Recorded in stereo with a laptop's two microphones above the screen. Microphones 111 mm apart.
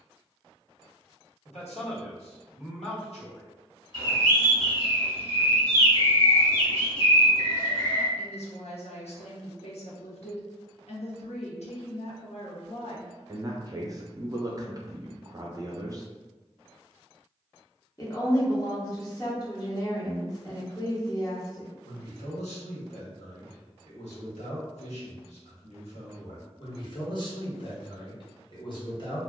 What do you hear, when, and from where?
1.4 s a man speaking: 75° left (ahead or behind), 1.0 m
3.9 s a bird: 45° left (ahead or behind), 1.5 m
8.2 s a woman speaking: 70° left (ahead or behind), 0.8 m
13.3 s a man speaking: 35° right (ahead or behind), 0.6 m
18.0 s a woman speaking: 35° left (ahead or behind), 1.1 m
21.8 s a man speaking: 85° left, 1.3 m
26.6 s a man speaking: 45° left (ahead or behind), 1.2 m